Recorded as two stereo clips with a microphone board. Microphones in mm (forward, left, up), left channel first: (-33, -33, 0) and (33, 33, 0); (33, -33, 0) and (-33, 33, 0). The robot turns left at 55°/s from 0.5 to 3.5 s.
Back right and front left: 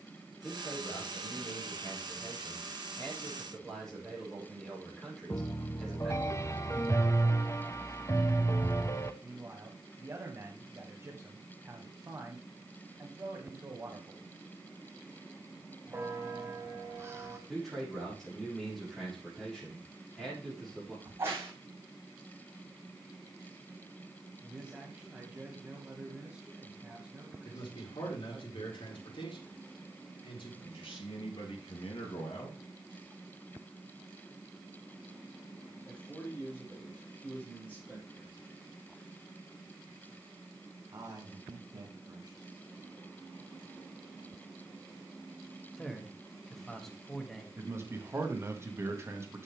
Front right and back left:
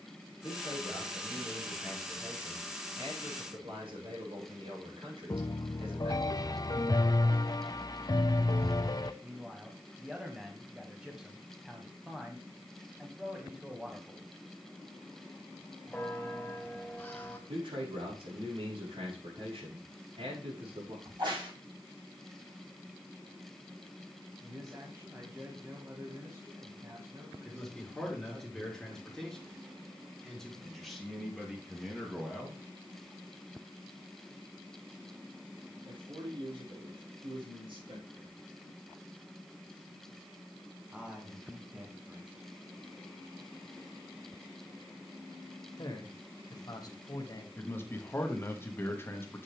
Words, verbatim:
This photograph of new means of transportation and with the supplies available in elder countries has Meanwhile, the other men gather gypsum, pound it fine, and throw it into a water hole. New trade routes and new means of transportation add to the supply. In this action, I judge no other minister and cast no. It must be hard enough to bear transportation. Did you see anybody come in or go out? At forty years of age, he was an inspector. I am dead first. Third, to find support. It must be hard enough to bear transportation.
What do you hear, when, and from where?
0.4 s a man speaking: 55° right, 6 m; by 6.3 s 140° left, 6 m
5.3 s a piano: 85° right, 0.5 m
9.2 s a man speaking: 55° left, 1.2 m
15.9 s a bell: 10° left, 1.3 m
17.5 s a man speaking: 140° left, 6 m
21.1 s a crack: 105° left, 4.5 m
24.4 s a man speaking: 110° left, 1.8 m
27.4 s a man speaking: 130° right, 3.5 m
30.6 s a man speaking: 135° right, 3.5 m
35.9 s a man speaking: 150° left, 5 m
40.9 s a man speaking: 60° left, 1.8 m
45.8 s a man speaking: 50° right, 1.6 m
47.6 s a man speaking: 5° left, 1.4 m